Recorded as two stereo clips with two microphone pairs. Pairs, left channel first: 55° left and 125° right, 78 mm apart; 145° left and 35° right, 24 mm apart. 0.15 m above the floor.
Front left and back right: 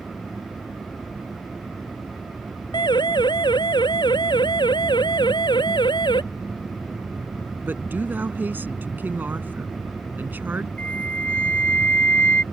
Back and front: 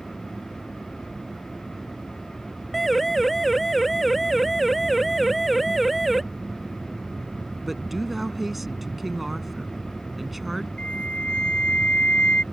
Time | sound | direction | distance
2.7 | a siren | 70° left | ?
7.6 | a woman speaking | 100° right | ?
10.8 | a flute | 125° left | ?